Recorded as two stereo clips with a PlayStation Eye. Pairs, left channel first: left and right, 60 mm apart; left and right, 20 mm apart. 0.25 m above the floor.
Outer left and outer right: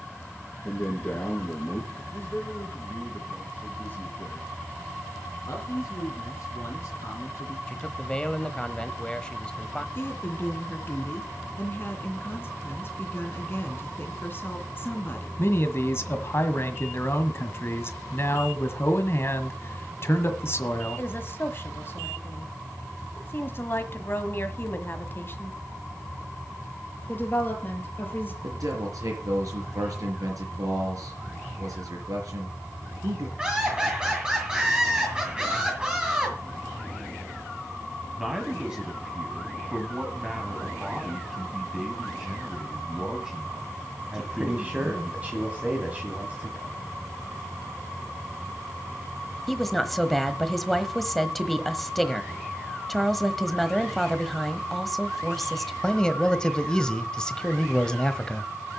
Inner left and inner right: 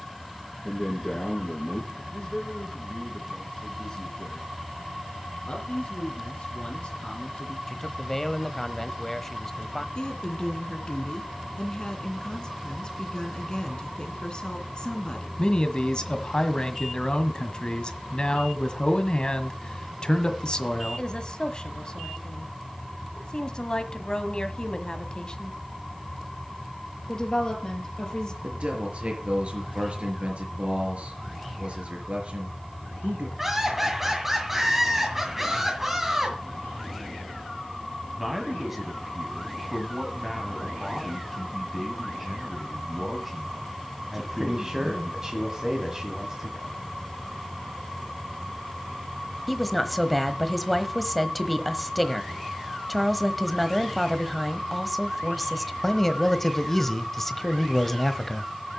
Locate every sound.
0.6 s a man speaking: 35° left (ahead or behind), 4.5 m
2.1 s a man speaking: 35° left (ahead or behind), 2.5 m
5.5 s a man speaking: 50° left (ahead or behind), 2.5 m
7.7 s a man speaking: 15° left (ahead or behind), 1.0 m
9.9 s a woman speaking: 35° left (ahead or behind), 2.5 m
15.4 s a man speaking: 45° left (ahead or behind), 1.5 m
21.0 s a woman speaking: 35° left (ahead or behind), 1.4 m
27.1 s a woman speaking: 35° left (ahead or behind), 4.5 m
28.4 s a man speaking: 70° right (ahead or behind), 5 m
33.4 s laughter: 15° right (ahead or behind), 2 m
38.1 s a man speaking: 10° right (ahead or behind), 1.6 m
44.1 s a man speaking: 25° right (ahead or behind), 1.8 m
49.5 s a woman speaking: centre (ahead or behind), 1.1 m
55.8 s a man speaking: 10° left (ahead or behind), 1.0 m